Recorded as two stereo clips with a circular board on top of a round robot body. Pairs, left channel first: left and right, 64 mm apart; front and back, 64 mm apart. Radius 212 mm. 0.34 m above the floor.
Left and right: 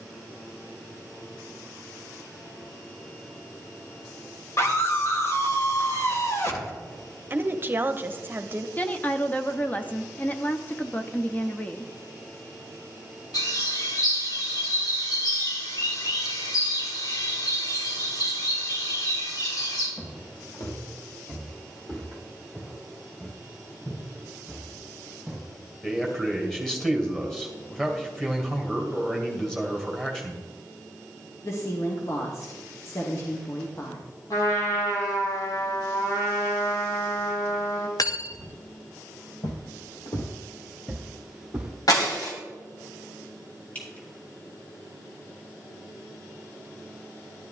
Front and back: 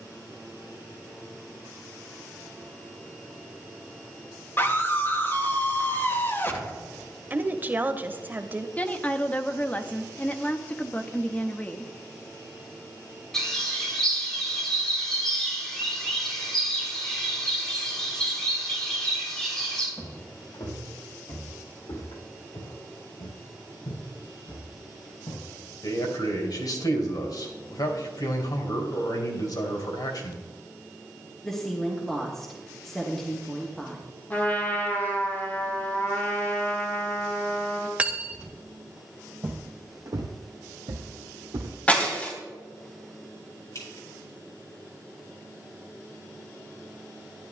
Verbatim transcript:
Eminent geologists have did. Jenny idled over her lessons and at last took a book and began to read. Day after day, she stays thus, without feeling hunger or any desire for action. The Sea Link lost, seventeen forty-five.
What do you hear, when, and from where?
4.6 s a scream: 50° left, 2.5 m
7.3 s a woman speaking: 135° right, 1.1 m
8.8 s a woman speaking: 45° left, 1.2 m
13.3 s a bird: 85° left, 5.5 m
20.0 s footsteps: 45° left, 2.5 m; by 25.5 s straight ahead, 5 m
25.8 s a man speaking: 5° left, 3 m
31.4 s a woman speaking: 80° left, 1.8 m
34.3 s a trumpet: 60° left, 3 m
38.0 s cutlery clinking: 110° left, 1.0 m
39.4 s footsteps: 115° left, 0.8 m; by 41.8 s 155° right, 1.0 m
41.9 s breaking glass: 70° left, 3 m
43.8 s dripping: 20° left, 3 m